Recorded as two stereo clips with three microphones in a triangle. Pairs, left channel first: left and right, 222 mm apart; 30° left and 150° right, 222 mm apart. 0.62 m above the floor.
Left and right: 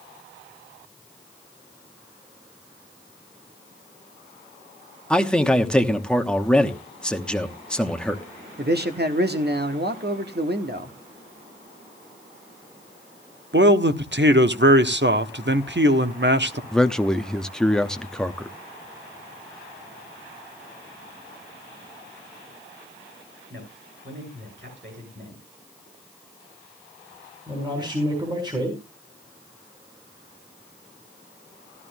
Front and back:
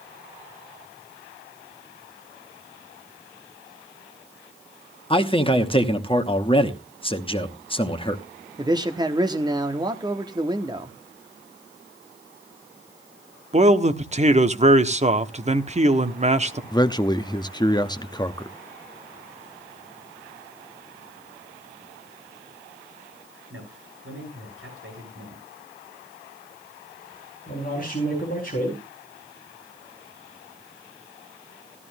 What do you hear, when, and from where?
5.1 s a man speaking: 10° left, 1.0 m
8.6 s a man speaking: 85° right, 1.1 m
13.5 s a man speaking: 100° right, 1.0 m
16.7 s a man speaking: 10° left, 0.5 m
23.5 s a man speaking: 125° right, 8 m
27.5 s a man speaking: 20° right, 3.5 m